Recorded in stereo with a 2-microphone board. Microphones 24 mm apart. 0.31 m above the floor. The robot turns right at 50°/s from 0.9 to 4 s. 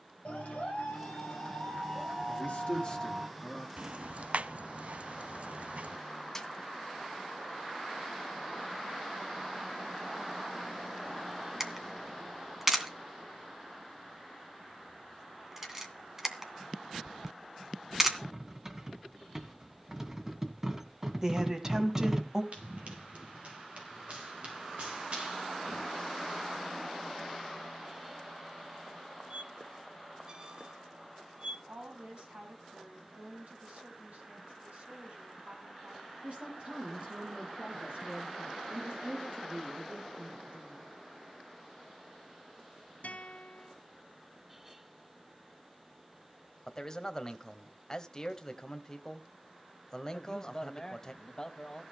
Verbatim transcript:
We stood still. Well, they had attempted. Oh. For some time, Tony made progress toward her and was able to read the gift in her hand. But there is another Lincoln, as dear to the common people, the Lincoln of Happy Quartet.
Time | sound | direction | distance
0.2 | a clap | 85° left | 9 m
2.3 | a man speaking | 120° left | 4.5 m
3.8 | ticking | 60° right (ahead or behind) | 0.5 m
6.3 | a snare drum | 5° left (ahead or behind) | 1.7 m
11.6 | a camera shutter | 20° right (ahead or behind) | 2 m
18.2 | cutlery clinking | 15° right (ahead or behind) | 1.6 m
21.2 | a woman speaking | 20° right (ahead or behind) | 2 m
22.5 | running footsteps | 65° right (ahead or behind) | 4.5 m
29.3 | a squeak | 40° right (ahead or behind) | 1.0 m
31.7 | a woman speaking | 60° right (ahead or behind) | 3.5 m
36.2 | a woman speaking | 65° right (ahead or behind) | 8.5 m
43.0 | a guitar | 70° left (ahead or behind) | 2.5 m
46.7 | a man speaking | 20° left (ahead or behind) | 1.7 m
50.1 | a man speaking | 25° left (ahead or behind) | 1.5 m